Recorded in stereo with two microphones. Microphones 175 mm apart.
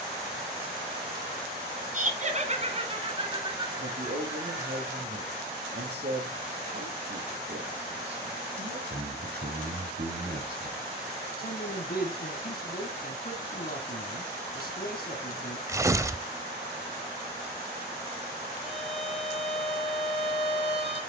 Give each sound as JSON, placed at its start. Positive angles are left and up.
{"t": 1.9, "sound": "laughter", "side_deg": -50, "distance_m": 2.0}
{"t": 3.8, "sound": "a man speaking", "side_deg": -75, "distance_m": 4.5}
{"t": 8.9, "sound": "a man speaking", "side_deg": -70, "distance_m": 4.0}
{"t": 11.4, "sound": "a man speaking", "side_deg": 60, "distance_m": 2.0}
{"t": 15.7, "sound": "tearing paper", "side_deg": -15, "distance_m": 0.5}
{"t": 18.6, "sound": "a violin", "side_deg": 0, "distance_m": 4.5}